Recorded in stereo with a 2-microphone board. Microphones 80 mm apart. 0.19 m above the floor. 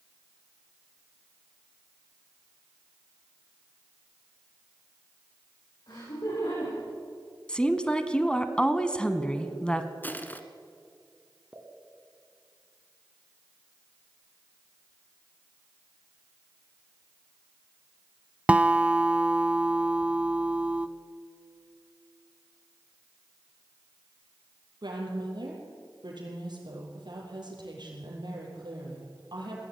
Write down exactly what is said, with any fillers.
Seems like you are always hungry, left. Grandmother? Virginia spoke without hesitation and very clearly. I have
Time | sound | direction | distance
5.9 | laughter | 65° left (ahead or behind) | 9.5 m
7.5 | a woman speaking | 10° left (ahead or behind) | 1.3 m
10.0 | crushing | 20° left (ahead or behind) | 1.4 m
11.5 | a pop | 15° right (ahead or behind) | 2 m
18.5 | a guitar | 15° right (ahead or behind) | 0.8 m
24.8 | a woman speaking | 65° right (ahead or behind) | 6 m